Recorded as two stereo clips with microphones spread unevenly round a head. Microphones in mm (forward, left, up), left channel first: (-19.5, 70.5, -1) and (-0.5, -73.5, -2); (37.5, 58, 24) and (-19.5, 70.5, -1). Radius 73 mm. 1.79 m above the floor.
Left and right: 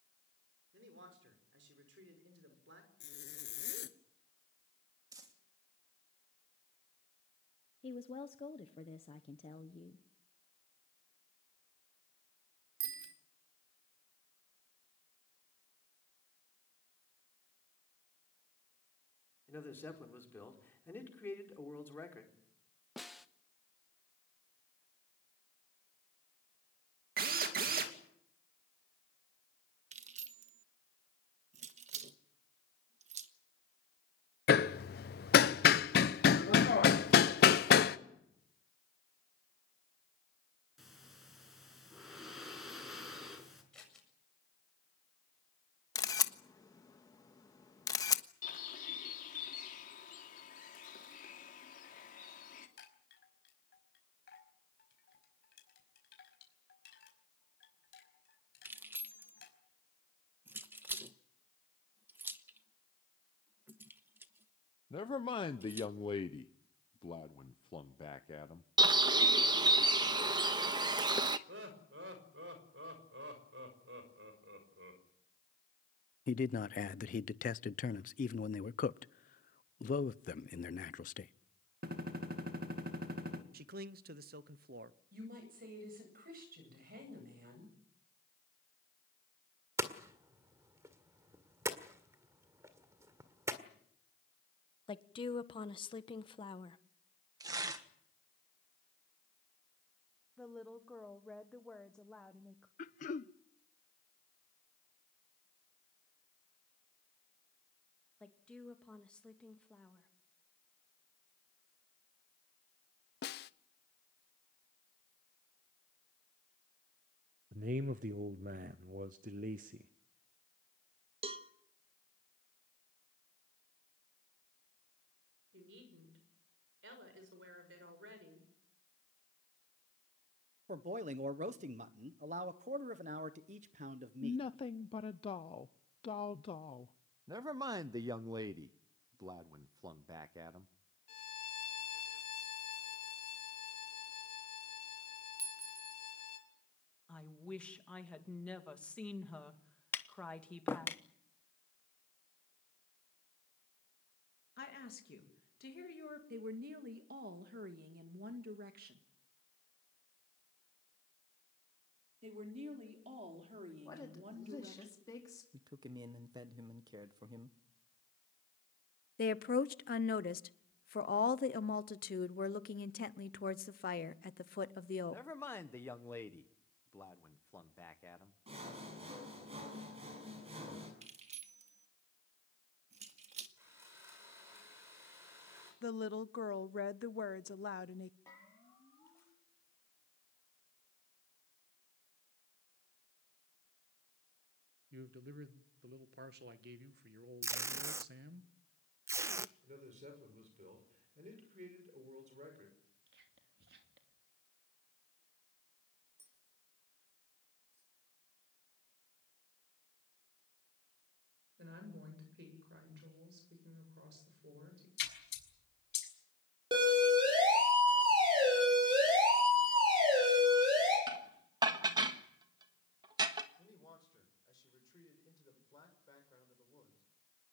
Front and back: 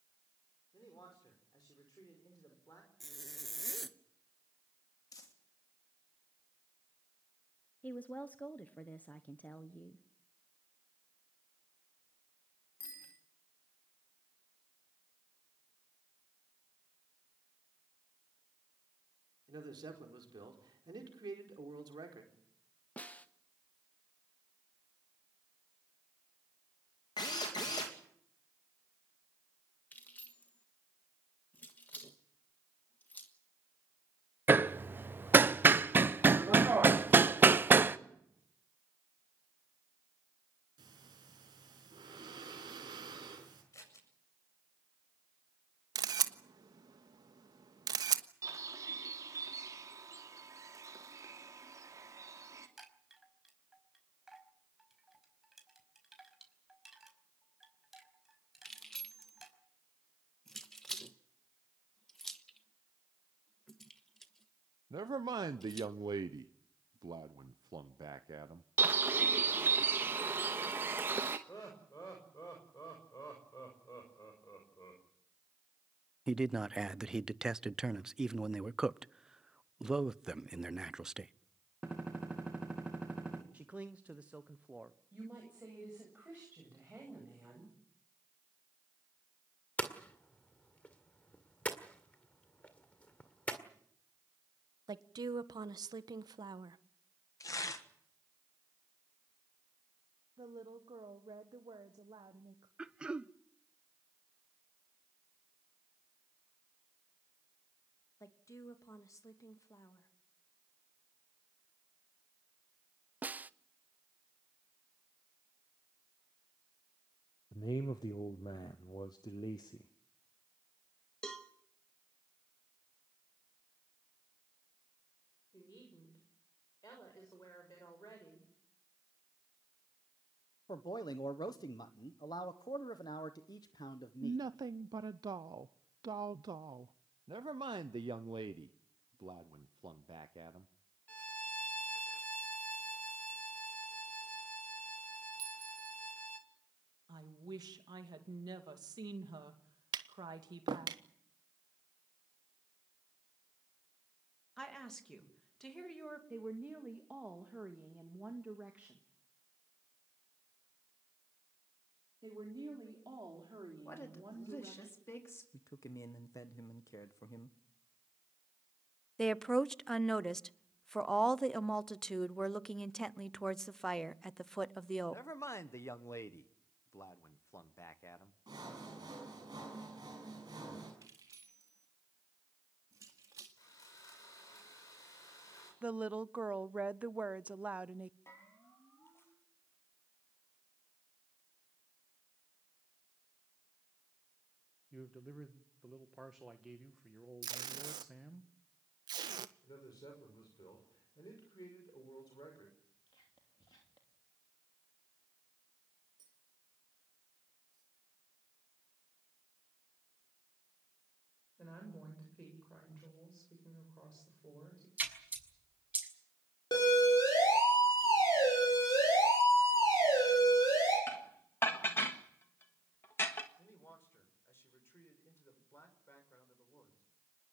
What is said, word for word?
Then he watched her as she retreated into the black... He was well scolded for this, I can tell you. Another Zeppelin was built, and it created a world's record. Never mind the young lady, Gladwin flung back at him. He did not add that he detested turnips even when they were cooked, loathed them in their natural state. She clings to the silken floor. You might say it isn't Christian to hang a man. Like dew upon a sleeping flower. The little girl read the words aloud in a... Like dew upon a sleeping flower. The name of the old man was De Lacy. You needn't. Ella is aware of it already. For boiling or roasting mutton, allow a quarter of an hour to each pound of meat. Nothing but a doll. Doll, doll. Never mind the young lady, Gladwin flung back at him. I wish I had never seen her, cried he back. I ask you, to hear your... They were nearly all hurrying in one direction. They were nearly all hurrying what in one direction. What a delicious big... We took him in and fed him and cared for him. They approached unnoticed, for all the multitude were looking intently towards the fire at the foot of the oak. Never mind the young lady, Gladwin flung back at him. The little girl read the words aloud in a... You have delivered the little parcel I gave you for your old landlord, Sam? Another Zeppelin was built, and it created a world's record. And I'm going to pee, cried Joel, sweeping across the floor. Then he watched her as she retreated into the black background of the woods.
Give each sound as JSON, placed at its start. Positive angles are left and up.
{"t": 0.7, "sound": "a man speaking", "azimuth_deg": -65, "distance_m": 5.5}
{"t": 3.0, "sound": "a zipper", "azimuth_deg": 75, "distance_m": 1.4}
{"t": 5.1, "sound": "crumpling", "azimuth_deg": -15, "distance_m": 2.5}
{"t": 7.8, "sound": "a woman speaking", "azimuth_deg": 45, "distance_m": 1.1}
{"t": 12.8, "sound": "a bicycle bell", "azimuth_deg": -75, "distance_m": 2.0}
{"t": 19.5, "sound": "a man speaking", "azimuth_deg": 175, "distance_m": 4.5}
{"t": 23.0, "sound": "a snare drum", "azimuth_deg": 5, "distance_m": 1.0}
{"t": 27.2, "sound": "a drill", "azimuth_deg": -50, "distance_m": 2.5}
{"t": 29.9, "sound": "keys jangling", "azimuth_deg": -55, "distance_m": 1.2}
{"t": 34.5, "sound": "hammering", "azimuth_deg": 105, "distance_m": 0.9}
{"t": 40.8, "sound": "breathing", "azimuth_deg": -170, "distance_m": 5.5}
{"t": 43.7, "sound": "scissors", "azimuth_deg": 10, "distance_m": 7.5}
{"t": 46.0, "sound": "a camera shutter", "azimuth_deg": 155, "distance_m": 1.3}
{"t": 48.4, "sound": "a bird", "azimuth_deg": 130, "distance_m": 3.0}
{"t": 52.8, "sound": "a chime", "azimuth_deg": 75, "distance_m": 5.0}
{"t": 58.6, "sound": "keys jangling", "azimuth_deg": -20, "distance_m": 0.9}
{"t": 64.9, "sound": "a man speaking", "azimuth_deg": 150, "distance_m": 0.8}
{"t": 68.8, "sound": "a bird", "azimuth_deg": -110, "distance_m": 1.1}
{"t": 71.5, "sound": "laughter", "azimuth_deg": -75, "distance_m": 6.0}
{"t": 76.3, "sound": "a man speaking", "azimuth_deg": 75, "distance_m": 0.7}
{"t": 81.8, "sound": "a gunshot", "azimuth_deg": -110, "distance_m": 2.5}
{"t": 83.5, "sound": "a man speaking", "azimuth_deg": -105, "distance_m": 0.9}
{"t": 85.1, "sound": "a woman speaking", "azimuth_deg": -110, "distance_m": 8.0}
{"t": 89.8, "sound": "hammering", "azimuth_deg": -20, "distance_m": 1.8}
{"t": 94.9, "sound": "a woman speaking", "azimuth_deg": 155, "distance_m": 1.3}
{"t": 97.4, "sound": "tearing paper", "azimuth_deg": -15, "distance_m": 1.4}
{"t": 100.4, "sound": "a woman speaking", "azimuth_deg": -175, "distance_m": 1.4}
{"t": 102.8, "sound": "throat clearing", "azimuth_deg": 80, "distance_m": 0.8}
{"t": 108.2, "sound": "a woman speaking", "azimuth_deg": 15, "distance_m": 3.0}
{"t": 113.2, "sound": "a snare drum", "azimuth_deg": 95, "distance_m": 0.8}
{"t": 117.5, "sound": "a man speaking", "azimuth_deg": -40, "distance_m": 0.7}
{"t": 121.2, "sound": "a cowbell", "azimuth_deg": -55, "distance_m": 1.3}
{"t": 125.5, "sound": "a woman speaking", "azimuth_deg": -75, "distance_m": 6.0}
{"t": 130.7, "sound": "a man speaking", "azimuth_deg": -35, "distance_m": 1.2}
{"t": 134.2, "sound": "a woman speaking", "azimuth_deg": 150, "distance_m": 0.6}
{"t": 137.3, "sound": "a man speaking", "azimuth_deg": -145, "distance_m": 0.7}
{"t": 141.1, "sound": "a violin", "azimuth_deg": 45, "distance_m": 3.0}
{"t": 145.4, "sound": "a clink", "azimuth_deg": -155, "distance_m": 1.4}
{"t": 147.1, "sound": "a woman speaking", "azimuth_deg": 180, "distance_m": 2.5}
{"t": 149.9, "sound": "tapping", "azimuth_deg": 170, "distance_m": 1.1}
{"t": 154.6, "sound": "a woman speaking", "azimuth_deg": 70, "distance_m": 3.0}
{"t": 156.3, "sound": "a woman speaking", "azimuth_deg": -100, "distance_m": 1.9}
{"t": 162.2, "sound": "a woman speaking", "azimuth_deg": -130, "distance_m": 4.0}
{"t": 163.8, "sound": "a woman speaking", "azimuth_deg": 30, "distance_m": 4.5}
{"t": 165.5, "sound": "a man speaking", "azimuth_deg": -20, "distance_m": 1.1}
{"t": 169.2, "sound": "a woman speaking", "azimuth_deg": 65, "distance_m": 1.0}
{"t": 175.1, "sound": "a man speaking", "azimuth_deg": 20, "distance_m": 1.4}
{"t": 178.5, "sound": "sawing", "azimuth_deg": -135, "distance_m": 7.5}
{"t": 181.0, "sound": "keys jangling", "azimuth_deg": -115, "distance_m": 1.8}
{"t": 183.6, "sound": "sawing", "azimuth_deg": -10, "distance_m": 6.5}
{"t": 185.8, "sound": "a woman speaking", "azimuth_deg": 95, "distance_m": 0.8}
{"t": 188.3, "sound": "a bell", "azimuth_deg": 25, "distance_m": 8.0}
{"t": 194.9, "sound": "a man speaking", "azimuth_deg": -95, "distance_m": 1.5}
{"t": 197.4, "sound": "tape being pulled", "azimuth_deg": -155, "distance_m": 0.6}
{"t": 199.6, "sound": "a man speaking", "azimuth_deg": -40, "distance_m": 6.0}
{"t": 203.1, "sound": "whispering", "azimuth_deg": -60, "distance_m": 2.5}
{"t": 206.2, "sound": "tapping", "azimuth_deg": -155, "distance_m": 5.0}
{"t": 211.6, "sound": "a woman speaking", "azimuth_deg": -95, "distance_m": 9.0}
{"t": 215.0, "sound": "a splash", "azimuth_deg": 95, "distance_m": 6.0}
{"t": 216.7, "sound": "a siren", "azimuth_deg": -20, "distance_m": 8.5}
{"t": 221.1, "sound": "dishes clattering", "azimuth_deg": -25, "distance_m": 1.4}
{"t": 223.6, "sound": "a man speaking", "azimuth_deg": 30, "distance_m": 8.0}